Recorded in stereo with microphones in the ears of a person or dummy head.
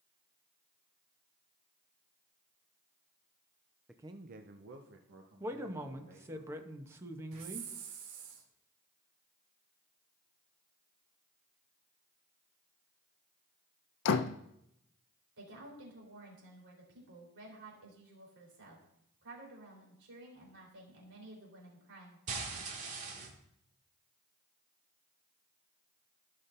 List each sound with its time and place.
3.9 s a man speaking: centre (ahead or behind), 0.5 m; by 6.4 s 60° right (ahead or behind), 2.5 m
5.4 s a man speaking: 15° right (ahead or behind), 1.0 m
7.3 s a hiss: 75° right (ahead or behind), 2 m
14.1 s a door slam: 60° left (ahead or behind), 0.6 m
15.4 s a woman speaking: 65° right (ahead or behind), 4.5 m
22.3 s frying: 45° right (ahead or behind), 1.9 m